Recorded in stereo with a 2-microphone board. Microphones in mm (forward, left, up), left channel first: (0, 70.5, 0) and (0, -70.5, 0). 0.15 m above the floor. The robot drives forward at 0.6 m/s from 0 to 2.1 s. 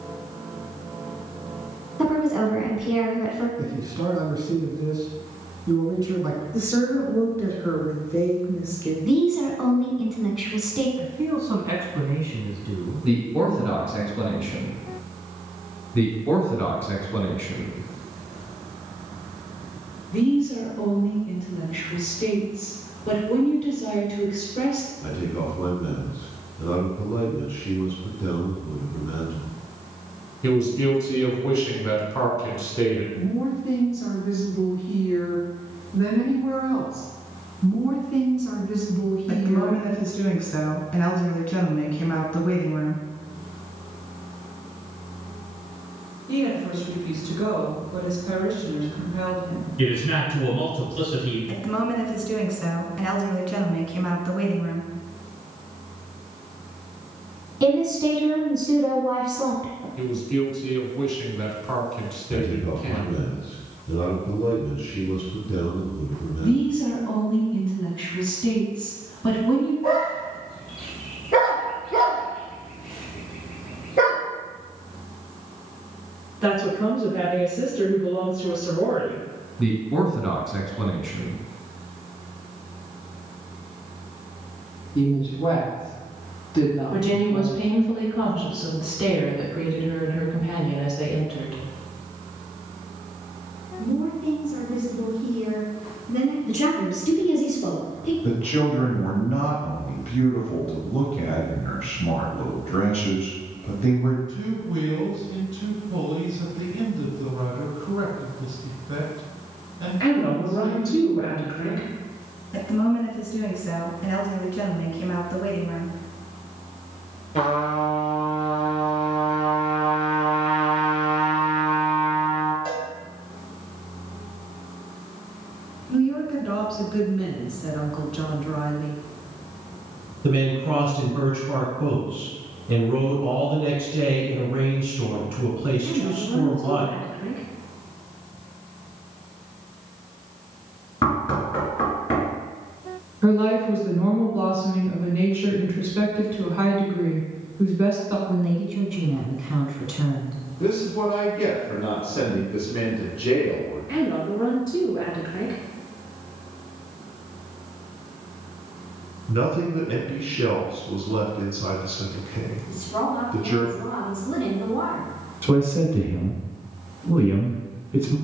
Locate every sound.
2.0 s a woman speaking: 5° right (ahead or behind), 1.0 m
3.6 s a man speaking: 25° right (ahead or behind), 1.1 m
6.5 s a woman speaking: 15° left (ahead or behind), 1.0 m
9.0 s a woman speaking: centre (ahead or behind), 1.0 m
11.0 s a man speaking: 20° right (ahead or behind), 1.1 m
13.0 s a man speaking: 5° right (ahead or behind), 1.8 m
15.9 s a man speaking: 10° left (ahead or behind), 1.1 m
20.1 s a woman speaking: 55° left (ahead or behind), 1.9 m
25.0 s a man speaking: 15° left (ahead or behind), 1.4 m
30.4 s a man speaking: 25° left (ahead or behind), 1.4 m
33.1 s a woman speaking: 20° left (ahead or behind), 1.8 m
37.6 s a woman speaking: 15° left (ahead or behind), 1.3 m
39.3 s a woman speaking: 10° left (ahead or behind), 1.3 m
46.3 s a woman speaking: 30° right (ahead or behind), 1.7 m
49.8 s a man speaking: 40° left (ahead or behind), 2 m
51.5 s a woman speaking: 10° left (ahead or behind), 1.2 m
57.6 s a woman speaking: 25° right (ahead or behind), 1.1 m
60.0 s a man speaking: 5° left (ahead or behind), 1.2 m
62.3 s a man speaking: 45° left (ahead or behind), 1.9 m
66.4 s a woman speaking: 30° left (ahead or behind), 1.7 m
69.8 s a dog barking: 70° left (ahead or behind), 1.4 m
76.4 s a woman speaking: 5° right (ahead or behind), 1.6 m
79.6 s a man speaking: centre (ahead or behind), 1.1 m
85.0 s a woman speaking: 35° left (ahead or behind), 1.8 m
86.9 s a woman speaking: 5° right (ahead or behind), 2 m
93.8 s a woman speaking: 35° right (ahead or behind), 1.7 m
96.5 s a woman speaking: 55° left (ahead or behind), 1.9 m
98.2 s a man speaking: 45° left (ahead or behind), 1.8 m
104.3 s a man speaking: 30° right (ahead or behind), 1.7 m
110.0 s a woman speaking: 30° left (ahead or behind), 2 m
112.5 s a woman speaking: 30° left (ahead or behind), 1.6 m
117.3 s a trumpet: 50° left (ahead or behind), 0.9 m
122.7 s a cowbell: 35° left (ahead or behind), 0.9 m
125.9 s a woman speaking: 5° left (ahead or behind), 1.2 m
130.2 s a man speaking: 15° right (ahead or behind), 1.8 m
135.8 s a woman speaking: 10° left (ahead or behind), 1.5 m
141.0 s knocking: 40° left (ahead or behind), 1.8 m
143.2 s a woman speaking: 15° right (ahead or behind), 1.3 m
148.3 s a woman speaking: 5° right (ahead or behind), 1.0 m
150.6 s a man speaking: 40° left (ahead or behind), 1.4 m
153.9 s a woman speaking: 30° left (ahead or behind), 1.8 m
159.3 s a man speaking: 40° right (ahead or behind), 1.5 m
162.7 s a woman speaking: 35° left (ahead or behind), 1.8 m
165.4 s a man speaking: 15° right (ahead or behind), 1.1 m